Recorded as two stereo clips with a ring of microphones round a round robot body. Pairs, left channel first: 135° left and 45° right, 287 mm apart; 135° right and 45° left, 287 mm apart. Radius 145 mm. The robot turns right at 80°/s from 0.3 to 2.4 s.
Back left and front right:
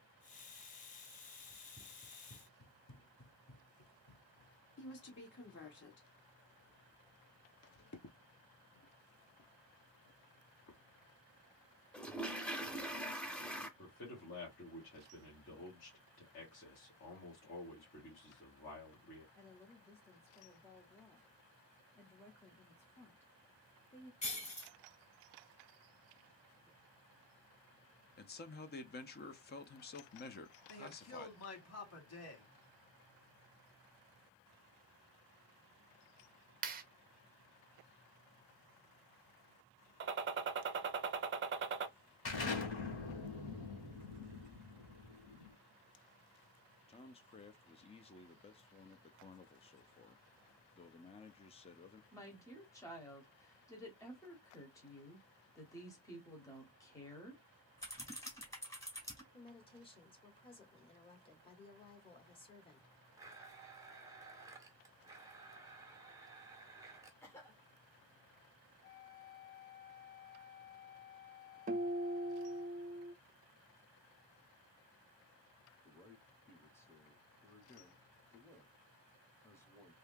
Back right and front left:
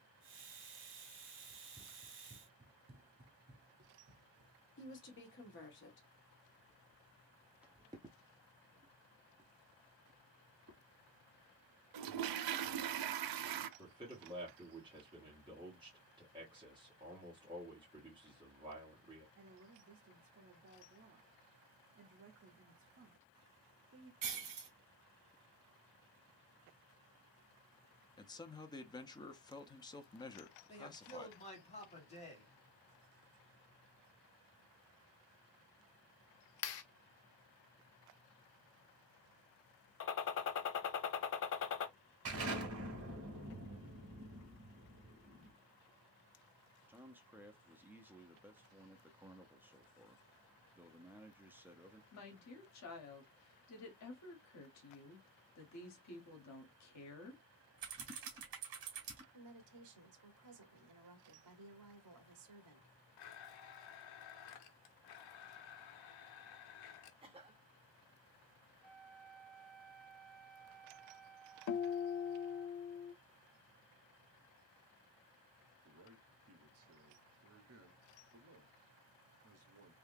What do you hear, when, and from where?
1.5 s running footsteps: 145° right, 0.6 m; by 4.5 s 95° left, 1.9 m
4.8 s a woman speaking: straight behind, 1.7 m
6.7 s footsteps: 130° right, 0.6 m; by 10.8 s 95° left, 2 m
11.9 s a toilet flushing: 50° left, 0.5 m
13.8 s a man speaking: 115° left, 1.6 m
19.4 s a woman speaking: 55° left, 1.0 m
24.2 s breaking glass: 65° left, 1.7 m
28.2 s a man speaking: 160° left, 0.6 m
30.7 s a man speaking: 160° left, 2 m
36.6 s a clap: 105° right, 0.8 m
40.0 s a gunshot: 95° right, 0.7 m
42.2 s an explosion: 90° left, 2 m
46.9 s a man speaking: 115° left, 0.5 m
52.1 s a woman speaking: 145° right, 1.4 m
57.8 s typing on a keyboard: 55° left, 1.9 m
59.3 s a woman speaking: 65° left, 1.5 m
63.2 s a blender: 125° right, 0.9 m
67.2 s a cough: 70° left, 1.0 m
68.8 s a flute: 130° left, 2 m
71.7 s a guitar: 110° right, 0.6 m
75.8 s a man speaking: 55° left, 1.2 m